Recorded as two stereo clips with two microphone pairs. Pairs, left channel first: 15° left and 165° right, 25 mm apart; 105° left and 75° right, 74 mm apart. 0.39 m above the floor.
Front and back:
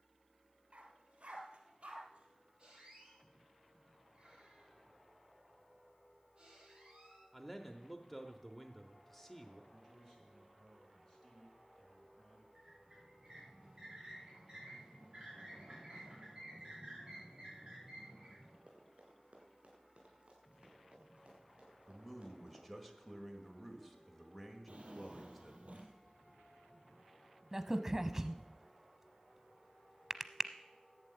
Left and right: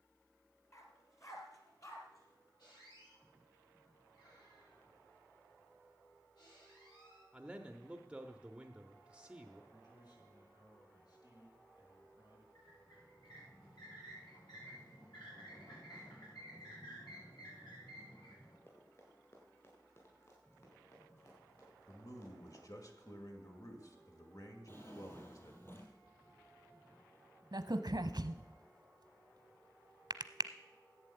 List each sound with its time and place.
0.7 s a dog barking: 155° left, 1.6 m; by 2.5 s 150° left, 3 m
2.6 s a squeak: 130° left, 6.5 m
7.3 s a man speaking: 45° right, 0.8 m
9.7 s a man speaking: 85° left, 5 m
12.6 s a squeak: 120° left, 7 m
18.7 s running footsteps: 160° left, 4 m; by 22.9 s 145° left, 6 m
21.9 s a man speaking: 95° left, 1.6 m
24.7 s a drawer: 160° left, 3.5 m
27.5 s a crack: 90° right, 0.7 m